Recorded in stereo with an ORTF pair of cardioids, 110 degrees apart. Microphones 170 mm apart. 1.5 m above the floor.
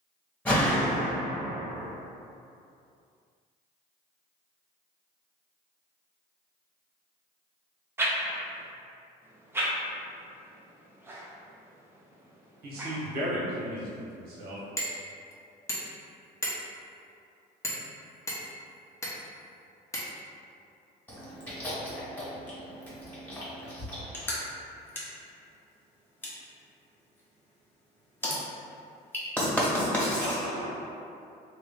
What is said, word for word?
He seemed very pleased with himself.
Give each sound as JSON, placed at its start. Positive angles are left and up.
{"t": 0.5, "sound": "a door slam", "azimuth_deg": 10, "distance_m": 1.5}
{"t": 8.0, "sound": "a whoosh", "azimuth_deg": -15, "distance_m": 0.6}
{"t": 12.6, "sound": "a man speaking", "azimuth_deg": -70, "distance_m": 1.3}
{"t": 14.8, "sound": "hammering", "azimuth_deg": 15, "distance_m": 0.8}
{"t": 21.1, "sound": "chewing", "azimuth_deg": 10, "distance_m": 1.5}
{"t": 24.1, "sound": "crushing", "azimuth_deg": 10, "distance_m": 1.0}
{"t": 29.4, "sound": "writing", "azimuth_deg": 5, "distance_m": 1.4}